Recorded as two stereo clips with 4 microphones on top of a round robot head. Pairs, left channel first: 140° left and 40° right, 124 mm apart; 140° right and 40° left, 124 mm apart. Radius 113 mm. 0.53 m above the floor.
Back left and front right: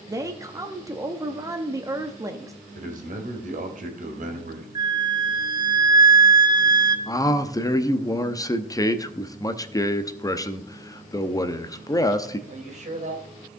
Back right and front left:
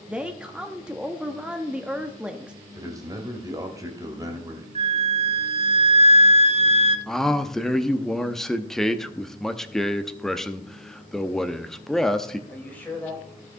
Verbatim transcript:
They come to overrun the Earthlings. It is never the object of vanity. Ah, there you are, said Kate, with much gay expression, though what it expressed he... Are you sure that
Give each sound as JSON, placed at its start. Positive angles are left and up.
{"t": 0.1, "sound": "a woman speaking", "azimuth_deg": -35, "distance_m": 1.0}
{"t": 2.8, "sound": "a man speaking", "azimuth_deg": -25, "distance_m": 2.5}
{"t": 4.8, "sound": "a flute", "azimuth_deg": 15, "distance_m": 0.8}
{"t": 7.1, "sound": "a man speaking", "azimuth_deg": 135, "distance_m": 0.9}
{"t": 12.5, "sound": "a man speaking", "azimuth_deg": -65, "distance_m": 2.5}